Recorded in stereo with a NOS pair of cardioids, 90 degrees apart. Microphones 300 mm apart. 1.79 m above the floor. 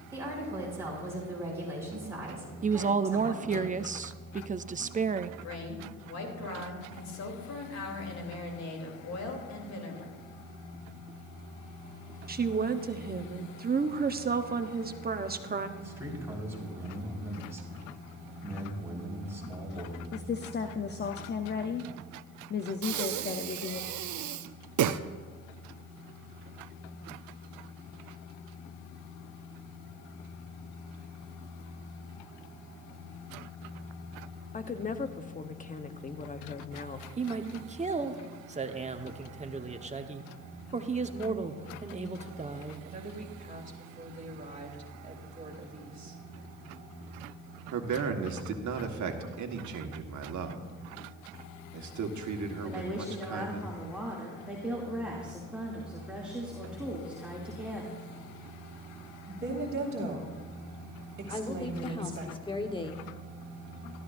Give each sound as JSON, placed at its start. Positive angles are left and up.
{"t": 0.1, "sound": "a woman speaking", "azimuth_deg": -10, "distance_m": 5.5}
{"t": 2.6, "sound": "a woman speaking", "azimuth_deg": -25, "distance_m": 0.6}
{"t": 5.4, "sound": "a woman speaking", "azimuth_deg": 60, "distance_m": 3.5}
{"t": 12.3, "sound": "a woman speaking", "azimuth_deg": -30, "distance_m": 1.1}
{"t": 15.8, "sound": "a man speaking", "azimuth_deg": -10, "distance_m": 5.0}
{"t": 20.1, "sound": "a woman speaking", "azimuth_deg": 35, "distance_m": 0.8}
{"t": 22.8, "sound": "breathing", "azimuth_deg": -65, "distance_m": 0.7}
{"t": 34.5, "sound": "a woman speaking", "azimuth_deg": 25, "distance_m": 1.0}
{"t": 37.2, "sound": "a man speaking", "azimuth_deg": -20, "distance_m": 1.2}
{"t": 42.9, "sound": "a woman speaking", "azimuth_deg": -25, "distance_m": 3.0}
{"t": 47.7, "sound": "a man speaking", "azimuth_deg": -65, "distance_m": 1.6}
{"t": 52.6, "sound": "a woman speaking", "azimuth_deg": -5, "distance_m": 2.5}
{"t": 59.3, "sound": "a woman speaking", "azimuth_deg": -35, "distance_m": 2.5}
{"t": 61.3, "sound": "a woman speaking", "azimuth_deg": 15, "distance_m": 1.4}